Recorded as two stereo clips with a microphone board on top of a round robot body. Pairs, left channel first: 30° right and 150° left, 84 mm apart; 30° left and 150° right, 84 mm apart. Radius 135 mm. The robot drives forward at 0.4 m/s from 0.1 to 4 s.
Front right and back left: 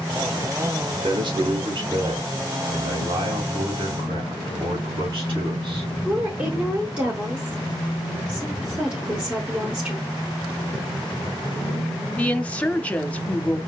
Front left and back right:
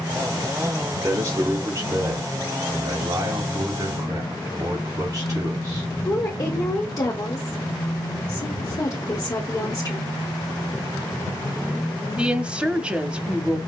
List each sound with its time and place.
1.0 s a man speaking: 170° left, 1.4 m; by 5.9 s 175° left, 2.5 m
6.0 s a woman speaking: 75° left, 1.7 m
12.2 s a woman speaking: 85° right, 0.9 m